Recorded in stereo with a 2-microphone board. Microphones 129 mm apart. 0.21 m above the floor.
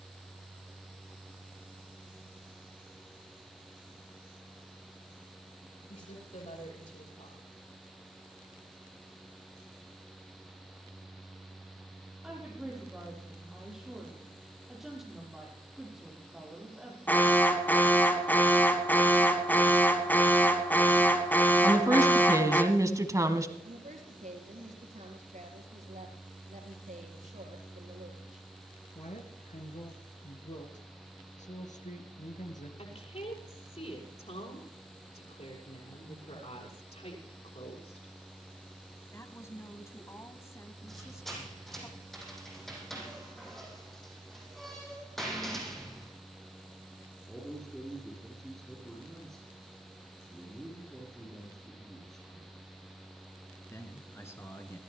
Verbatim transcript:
Just lift the letter into the top. I have a great regard for him, I assure you. A gentleman-like, good sort of fellow, if ever. On the first occasion, Mister Thomas On the first occasion, Mister Thomas Travis was left eleven pages short from the wage. Quiet and what you built. Cecil Street, Lincoln's Inn. I can't see it, Tom, declared Nan, with her eyes tightly closed. That was known to all San Francisco. All those days the country slipped were immense. She knew what she wants to do. Then I saw again.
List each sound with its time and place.
5.9 s a woman speaking: 65° left (ahead or behind), 7.5 m
12.2 s a woman speaking: 5° right (ahead or behind), 6 m
17.1 s an alarm: 15° left (ahead or behind), 1.9 m
21.6 s a woman speaking: 25° right (ahead or behind), 1.5 m
23.6 s a woman speaking: 70° right (ahead or behind), 4 m
28.9 s a woman speaking: 65° left (ahead or behind), 3 m
32.8 s a woman speaking: 50° left (ahead or behind), 6.5 m
39.1 s a woman speaking: 20° left (ahead or behind), 1.3 m
40.9 s a squeak: centre (ahead or behind), 4.5 m
47.3 s a man speaking: centre (ahead or behind), 4 m
53.7 s a man speaking: 20° left (ahead or behind), 2 m